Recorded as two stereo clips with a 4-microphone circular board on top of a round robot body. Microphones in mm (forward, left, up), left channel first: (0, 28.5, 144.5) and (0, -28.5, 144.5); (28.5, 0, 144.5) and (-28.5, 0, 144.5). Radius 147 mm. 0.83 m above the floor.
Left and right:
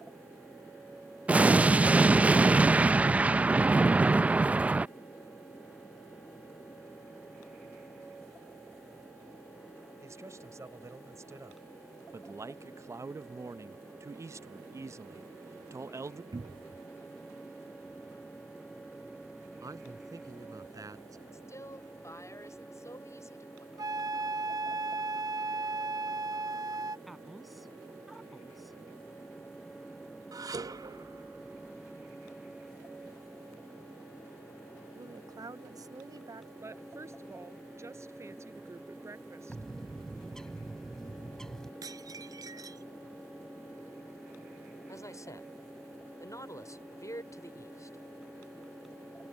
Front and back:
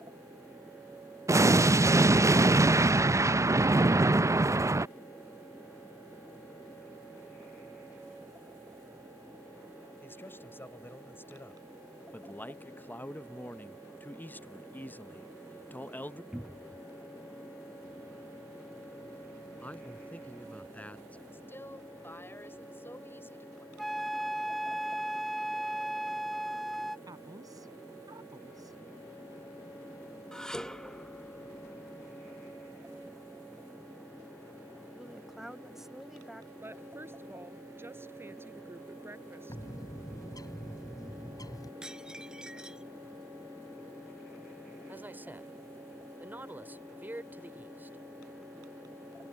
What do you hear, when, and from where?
1.3 s an explosion: 155° right
10.0 s a man speaking: 55° right
12.1 s a man speaking: 60° right
16.3 s a cupboard door: 100° right
19.6 s a man speaking: 65° right
21.3 s a woman speaking: 50° left
23.8 s a flute: 90° right
27.1 s a woman speaking: straight behind
30.3 s dishes clattering: 80° right
35.0 s a woman speaking: 95° right
36.6 s a woman speaking: 130° right
39.5 s a bird: 10° left
41.8 s dishes clattering: 105° right
44.9 s a man speaking: 120° left